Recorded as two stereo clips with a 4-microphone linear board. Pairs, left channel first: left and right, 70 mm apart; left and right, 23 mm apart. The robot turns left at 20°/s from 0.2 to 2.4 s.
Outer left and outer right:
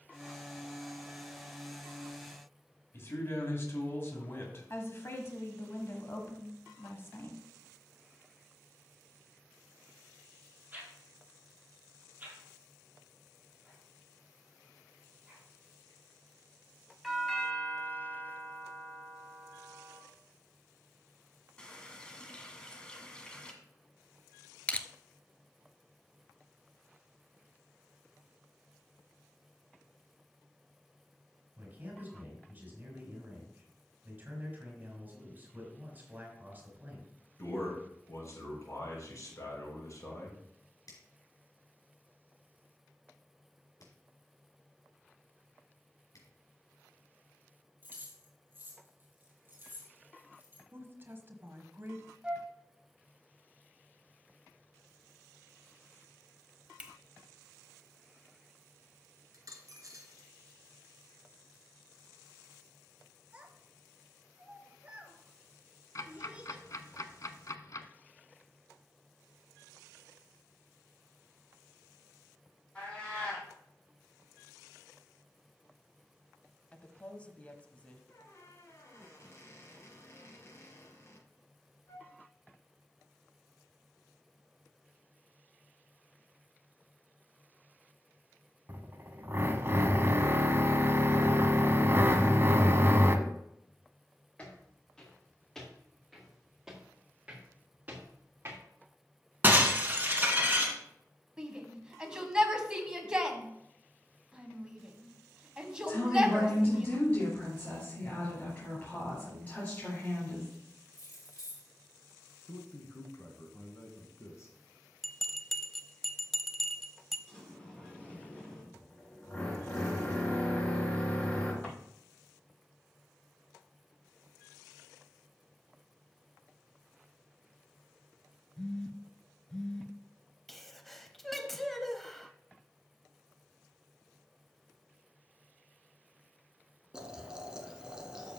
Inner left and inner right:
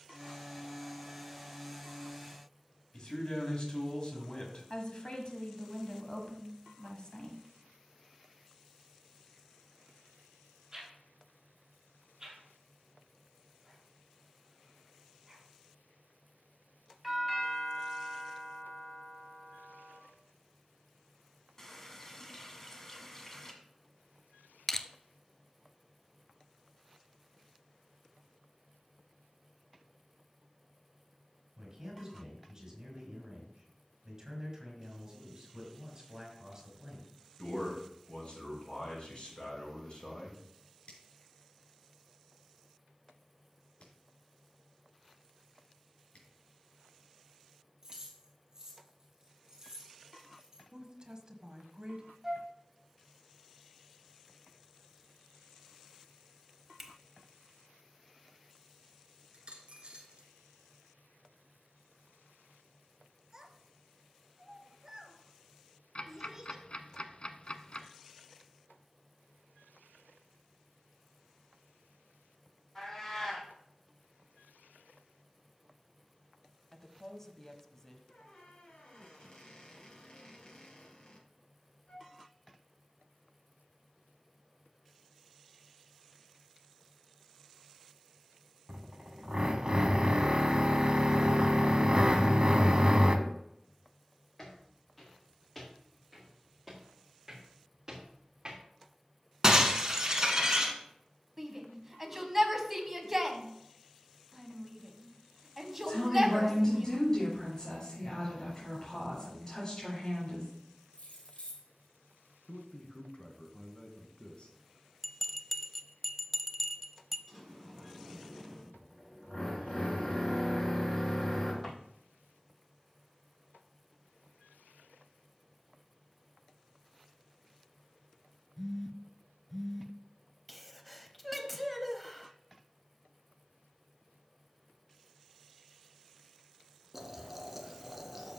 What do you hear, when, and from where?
2.9 s a man speaking: 40° left (ahead or behind), 2 m
4.7 s a woman speaking: 40° left (ahead or behind), 1.2 m
10.7 s a whoosh: 25° right (ahead or behind), 5.5 m
17.0 s a doorbell: centre (ahead or behind), 1.9 m
21.6 s a running tap: 15° left (ahead or behind), 1.5 m
24.7 s crushing: 20° left (ahead or behind), 0.7 m
31.6 s a man speaking: 30° right (ahead or behind), 4.5 m
37.4 s a man speaking: 50° left (ahead or behind), 5.5 m
40.9 s a finger snap: 65° left (ahead or behind), 4 m
47.8 s keys jangling: 30° right (ahead or behind), 4.5 m
50.7 s a woman speaking: 35° right (ahead or behind), 1.3 m
52.2 s a flute: 20° right (ahead or behind), 0.7 m
56.8 s a finger snap: 20° right (ahead or behind), 1.1 m
59.3 s a dropped coin: 60° right (ahead or behind), 1.3 m
63.3 s a child speaking: 20° right (ahead or behind), 2 m
66.0 s ticking: 60° left (ahead or behind), 0.6 m
72.8 s a cat meowing: 15° left (ahead or behind), 5 m
76.7 s a woman speaking: 20° left (ahead or behind), 1.1 m
78.1 s a squeak: 45° left (ahead or behind), 4.5 m
81.9 s a flute: 45° left (ahead or behind), 1.2 m
88.7 s a drill: 40° right (ahead or behind), 0.9 m
94.4 s footsteps: 15° left (ahead or behind), 3.5 m; by 98.6 s 40° right (ahead or behind), 3 m
99.4 s breaking glass: 30° right (ahead or behind), 1.6 m
101.4 s a shout: 15° right (ahead or behind), 1.7 m
105.9 s a woman speaking: 20° left (ahead or behind), 5.5 m
110.9 s keys jangling: 60° left (ahead or behind), 4.5 m
112.5 s a man speaking: 50° left (ahead or behind), 1.9 m
115.0 s a bell: centre (ahead or behind), 0.7 m
117.3 s a sliding door: 15° left (ahead or behind), 4 m
118.7 s a drill: 20° left (ahead or behind), 2.5 m
121.6 s a drawer: 20° left (ahead or behind), 4 m
128.6 s a phone buzzing: 10° left (ahead or behind), 0.8 m
130.5 s a sneeze: centre (ahead or behind), 1.0 m
136.9 s boiling: 15° right (ahead or behind), 1.2 m